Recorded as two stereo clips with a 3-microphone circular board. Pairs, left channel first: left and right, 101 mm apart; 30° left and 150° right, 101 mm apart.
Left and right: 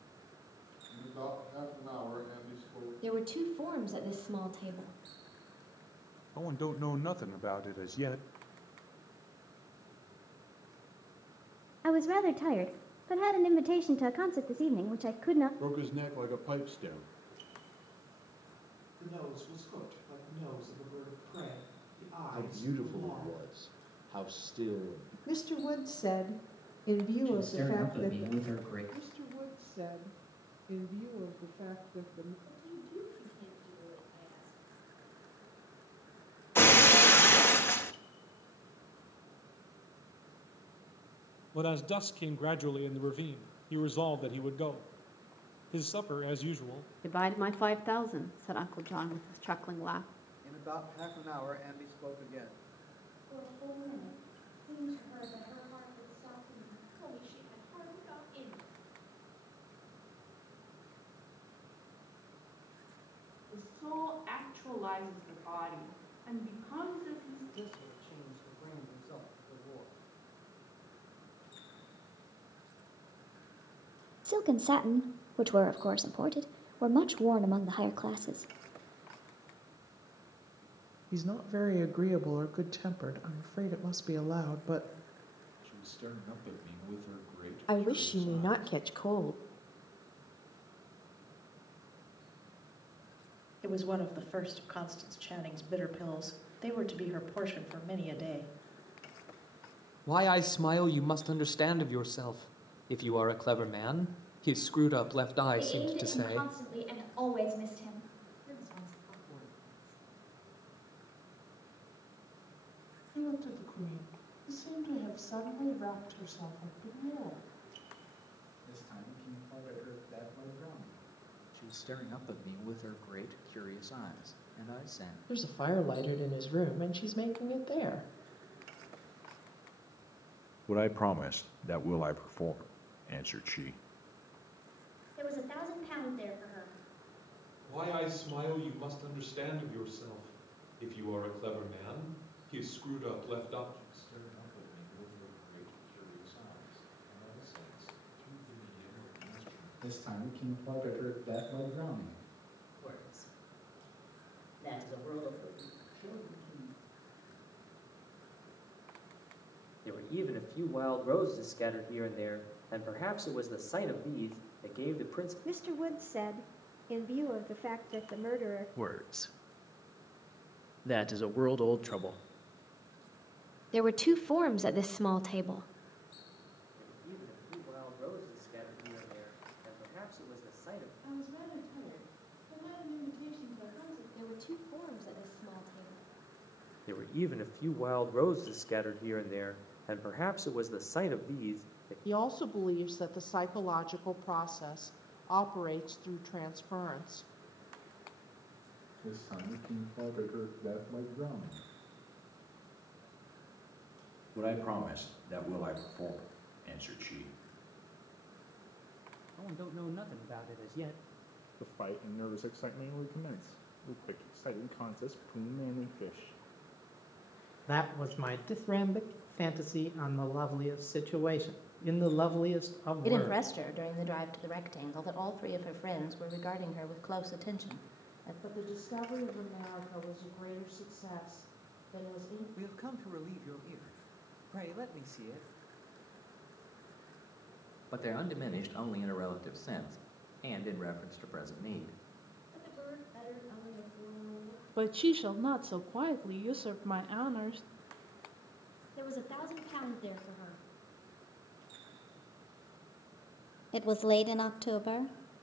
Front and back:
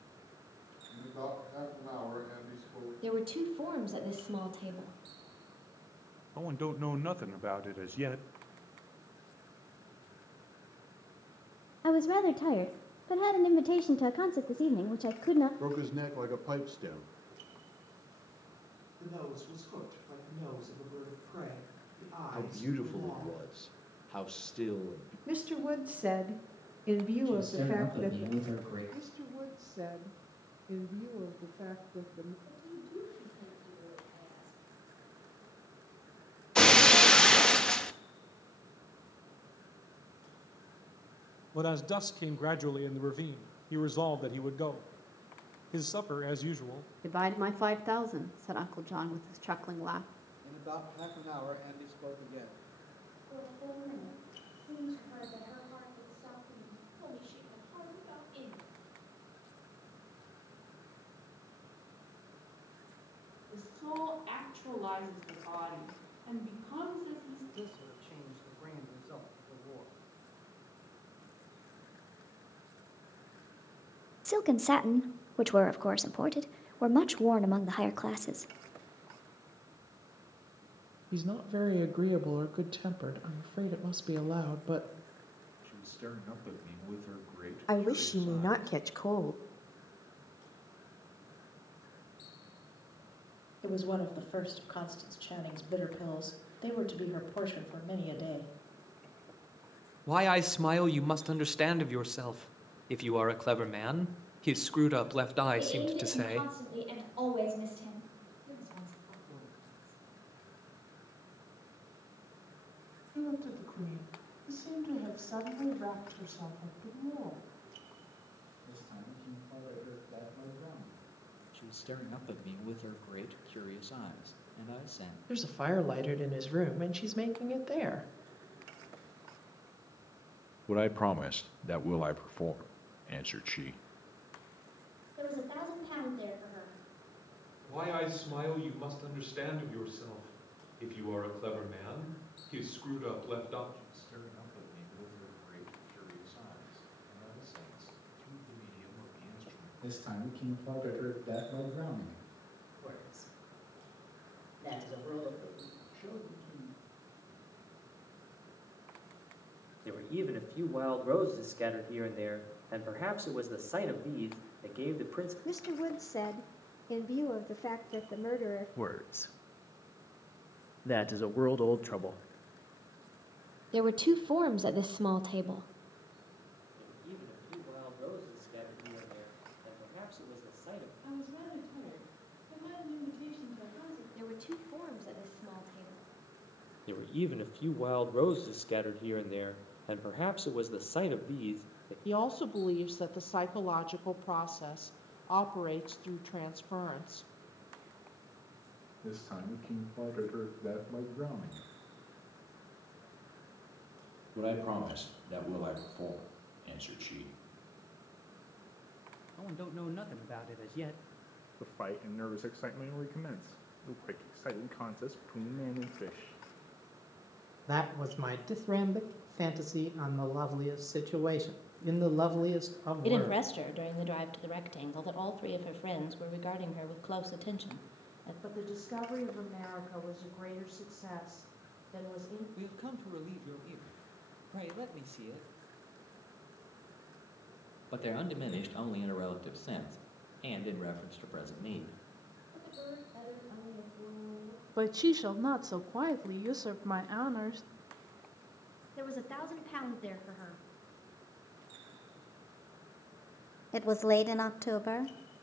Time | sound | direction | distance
0.9 | a man speaking | 95° right | 6 m
3.0 | a woman speaking | 120° right | 2 m
6.3 | a man speaking | 140° left | 0.6 m
11.8 | a woman speaking | 15° right | 0.5 m
15.6 | a man speaking | 105° right | 1.0 m
19.0 | a man speaking | 100° right | 4 m
22.3 | a man speaking | 55° right | 1.0 m
25.3 | a woman speaking | 135° left | 1.2 m
27.2 | a man speaking | 170° left | 5 m
28.9 | a woman speaking | 100° right | 1.0 m
32.5 | a woman speaking | 105° right | 6.5 m
36.5 | breaking glass | 100° left | 0.6 m
41.5 | a man speaking | 75° left | 0.7 m
47.0 | a woman speaking | 155° left | 0.6 m
50.4 | a man speaking | 160° right | 1.7 m
53.3 | a woman speaking | 105° right | 5 m
57.0 | a woman speaking | 165° right | 6 m
63.5 | a woman speaking | 160° right | 4.5 m
67.5 | a man speaking | 130° left | 3.5 m
74.2 | a woman speaking | 60° right | 0.6 m
81.1 | a woman speaking | 135° right | 0.8 m
85.6 | a man speaking | 85° right | 2.0 m
87.7 | a woman speaking | 75° left | 0.7 m
93.6 | a woman speaking | 5° right | 2.5 m
100.1 | a man speaking | 125° left | 0.7 m
105.6 | a woman speaking | 170° right | 4.5 m
108.5 | a woman speaking | 170° right | 4 m
113.1 | a woman speaking | 145° left | 6.5 m
118.7 | a man speaking | 175° left | 8 m
121.5 | a man speaking | 40° left | 1.1 m
125.3 | a woman speaking | 125° left | 1.2 m
130.7 | a man speaking | 90° left | 0.5 m
135.2 | a woman speaking | 170° left | 8 m
137.7 | a man speaking | 70° right | 5 m
143.7 | a man speaking | 110° left | 5 m
149.8 | a man speaking | 115° right | 5.5 m
152.8 | a man speaking | 150° left | 6.5 m
155.4 | a man speaking | 50° right | 7 m
159.8 | a man speaking | 145° left | 1.8 m
165.4 | a woman speaking | 25° right | 0.7 m
168.8 | a man speaking | 15° left | 0.5 m
173.7 | a woman speaking | 175° left | 0.7 m
176.8 | a man speaking | 150° right | 2.5 m
181.0 | a woman speaking | 125° right | 4.5 m
184.2 | a woman speaking | 130° left | 2.5 m
186.9 | a man speaking | 35° left | 0.8 m
192.1 | a woman speaking | 50° left | 0.6 m
199.0 | a man speaking | 65° right | 1.7 m
204.3 | a man speaking | 155° right | 3 m
209.4 | a man speaking | 45° right | 0.7 m
211.6 | a man speaking | 105° left | 0.6 m
217.7 | a man speaking | 160° left | 0.9 m
223.0 | a woman speaking | 30° left | 1.2 m
228.4 | a woman speaking | 120° left | 1.9 m
232.6 | a man speaking | 150° right | 1.4 m
237.9 | a man speaking | 35° left | 1.5 m
242.5 | a woman speaking | 170° left | 7 m
244.8 | a woman speaking | 105° right | 0.7 m
249.0 | a woman speaking | 105° left | 1.5 m
253.7 | a woman speaking | 90° left | 0.6 m